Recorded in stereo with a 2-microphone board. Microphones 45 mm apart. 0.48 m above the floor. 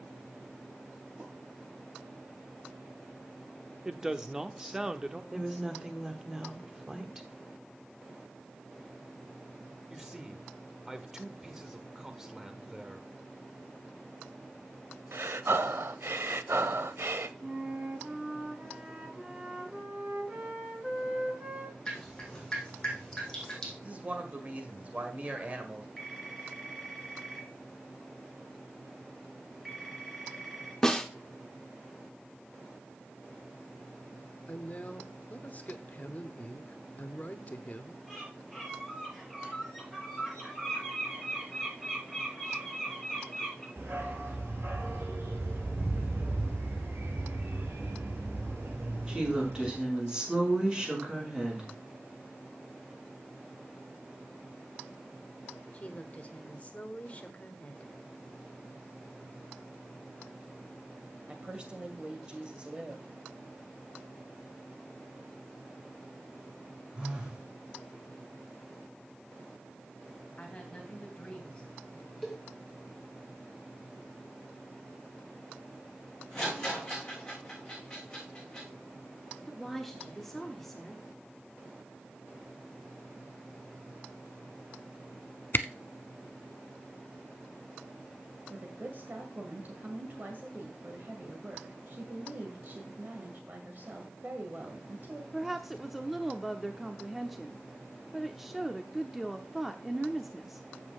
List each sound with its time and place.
1.2 s a pop: 70° right (ahead or behind), 5 m
3.9 s a woman speaking: 15° right (ahead or behind), 0.8 m
5.3 s a woman speaking: 10° right (ahead or behind), 1.3 m
9.9 s a man speaking: 10° right (ahead or behind), 1.2 m
15.1 s breathing: 75° right (ahead or behind), 0.5 m
17.4 s a flute: 30° right (ahead or behind), 4 m
21.9 s dripping: 20° left (ahead or behind), 4.5 m
23.9 s a man speaking: 35° right (ahead or behind), 1.9 m
26.0 s a phone ringing: 5° right (ahead or behind), 4.5 m
30.8 s a snare drum: 15° left (ahead or behind), 0.9 m
34.5 s a woman speaking: 40° left (ahead or behind), 1.0 m
38.1 s a bird: 5° left (ahead or behind), 5.5 m
43.8 s a dog barking: 75° right (ahead or behind), 2.5 m
49.1 s a woman speaking: 20° right (ahead or behind), 5.5 m
55.7 s a woman speaking: 35° left (ahead or behind), 1.1 m
61.3 s a woman speaking: 25° right (ahead or behind), 2 m
66.9 s a phone buzzing: 20° right (ahead or behind), 6.5 m
70.4 s a woman speaking: 20° left (ahead or behind), 3.5 m
72.2 s a cowbell: 5° right (ahead or behind), 4 m
76.3 s a rattle: 20° left (ahead or behind), 5.5 m
79.5 s a woman speaking: 5° left (ahead or behind), 1.2 m
85.5 s a camera shutter: 55° left (ahead or behind), 0.6 m
88.5 s a woman speaking: 50° right (ahead or behind), 1.8 m
95.3 s a woman speaking: 5° right (ahead or behind), 0.7 m